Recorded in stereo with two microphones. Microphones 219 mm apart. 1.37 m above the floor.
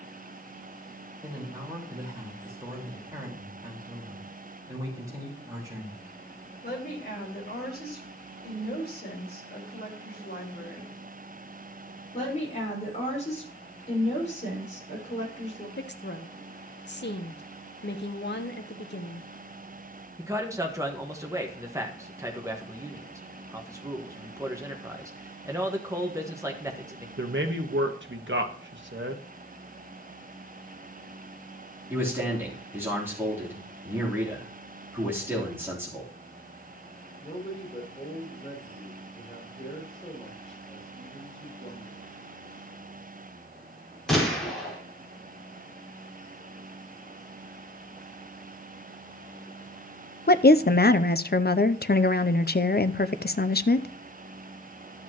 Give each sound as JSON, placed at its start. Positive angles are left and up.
{"t": 1.2, "sound": "a man speaking", "side_deg": -15, "distance_m": 4.5}
{"t": 6.6, "sound": "a woman speaking", "side_deg": 45, "distance_m": 4.0}
{"t": 12.1, "sound": "a woman speaking", "side_deg": 30, "distance_m": 5.0}
{"t": 15.8, "sound": "a woman speaking", "side_deg": 55, "distance_m": 0.9}
{"t": 20.2, "sound": "a man speaking", "side_deg": -15, "distance_m": 1.4}
{"t": 27.2, "sound": "a man speaking", "side_deg": -60, "distance_m": 1.3}
{"t": 31.9, "sound": "a man speaking", "side_deg": -10, "distance_m": 3.5}
{"t": 37.2, "sound": "a man speaking", "side_deg": 30, "distance_m": 5.5}
{"t": 44.1, "sound": "a gunshot", "side_deg": 0, "distance_m": 4.0}
{"t": 50.3, "sound": "a woman speaking", "side_deg": 45, "distance_m": 0.5}